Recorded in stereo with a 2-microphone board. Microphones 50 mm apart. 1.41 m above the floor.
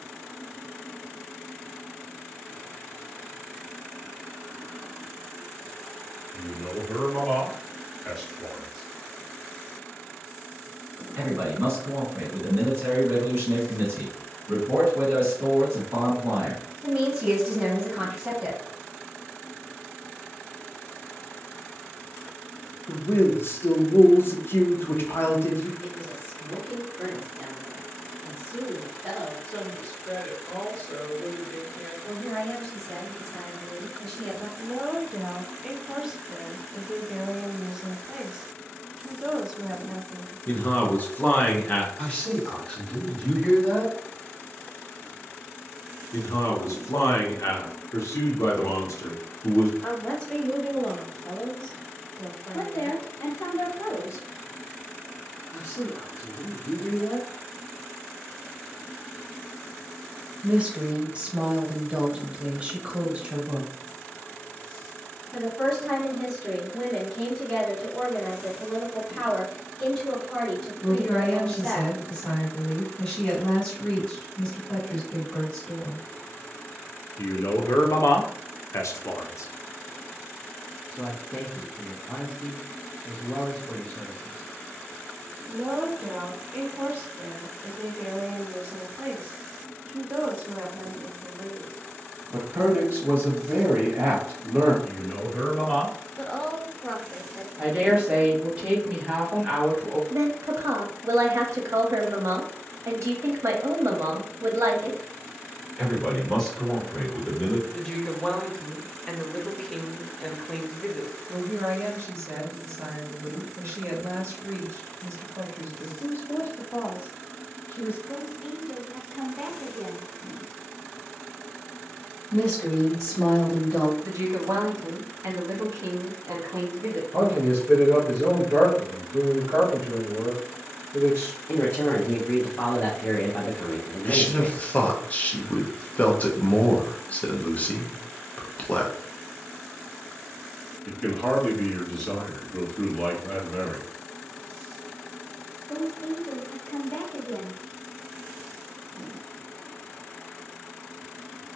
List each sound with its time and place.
6.3 s a man speaking: centre (ahead or behind), 1.4 m
11.2 s a man speaking: 50° right (ahead or behind), 1.6 m
16.8 s a woman speaking: 25° right (ahead or behind), 1.0 m
22.9 s a man speaking: 50° left (ahead or behind), 0.6 m
25.8 s a woman speaking: 30° right (ahead or behind), 1.1 m
29.4 s a woman speaking: 30° left (ahead or behind), 1.3 m
32.0 s a woman speaking: 5° left (ahead or behind), 1.6 m
34.6 s a woman speaking: 10° right (ahead or behind), 0.6 m
40.5 s a man speaking: 35° left (ahead or behind), 0.6 m
42.0 s a man speaking: 20° left (ahead or behind), 1.6 m
46.1 s a man speaking: 75° left (ahead or behind), 0.8 m
49.8 s a woman speaking: 20° left (ahead or behind), 0.9 m
52.5 s a woman speaking: 70° left (ahead or behind), 0.7 m
55.5 s a man speaking: 60° left (ahead or behind), 0.7 m
60.4 s a woman speaking: 20° right (ahead or behind), 0.8 m
65.3 s a woman speaking: 5° left (ahead or behind), 1.6 m
70.8 s a woman speaking: 20° left (ahead or behind), 1.7 m
77.2 s a man speaking: 75° left (ahead or behind), 0.5 m
80.9 s a man speaking: 15° left (ahead or behind), 0.5 m
85.5 s a woman speaking: 35° right (ahead or behind), 1.4 m
92.3 s a man speaking: 40° right (ahead or behind), 1.5 m
94.8 s a man speaking: 15° left (ahead or behind), 1.7 m
96.2 s a woman speaking: 15° left (ahead or behind), 0.5 m
97.6 s a woman speaking: 25° right (ahead or behind), 1.5 m
100.1 s a woman speaking: 65° right (ahead or behind), 0.7 m
105.8 s a man speaking: 10° left (ahead or behind), 1.5 m
107.7 s a woman speaking: 10° left (ahead or behind), 0.6 m
111.3 s a woman speaking: 55° right (ahead or behind), 1.0 m
116.0 s a woman speaking: 50° left (ahead or behind), 0.6 m
118.1 s a woman speaking: 15° right (ahead or behind), 0.8 m
122.3 s a woman speaking: 5° left (ahead or behind), 0.9 m
124.0 s a woman speaking: 85° right, 0.8 m
127.1 s a man speaking: 55° right (ahead or behind), 1.0 m
131.5 s a man speaking: 45° left (ahead or behind), 0.6 m
134.1 s a man speaking: 30° left (ahead or behind), 0.6 m
140.8 s a man speaking: 5° left (ahead or behind), 1.2 m
145.7 s a woman speaking: 55° left (ahead or behind), 0.7 m